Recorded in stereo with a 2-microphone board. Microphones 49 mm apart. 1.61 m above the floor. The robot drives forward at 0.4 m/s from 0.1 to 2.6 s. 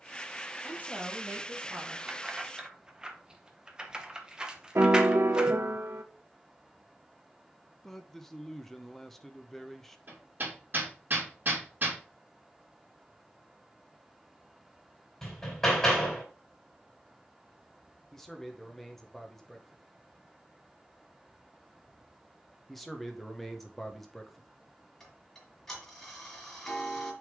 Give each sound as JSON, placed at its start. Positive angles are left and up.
{"t": 0.6, "sound": "a woman speaking", "side_deg": -35, "distance_m": 1.8}
{"t": 2.1, "sound": "keys jangling", "side_deg": -20, "distance_m": 0.8}
{"t": 4.8, "sound": "a piano", "side_deg": -65, "distance_m": 0.7}
{"t": 7.8, "sound": "a man speaking", "side_deg": 5, "distance_m": 0.8}
{"t": 10.1, "sound": "hammering", "side_deg": -45, "distance_m": 2.5}
{"t": 15.2, "sound": "hammering", "side_deg": 10, "distance_m": 3.5}
{"t": 18.1, "sound": "a man speaking", "side_deg": 10, "distance_m": 1.3}
{"t": 22.7, "sound": "a man speaking", "side_deg": 5, "distance_m": 1.1}
{"t": 25.0, "sound": "ticking", "side_deg": 10, "distance_m": 4.0}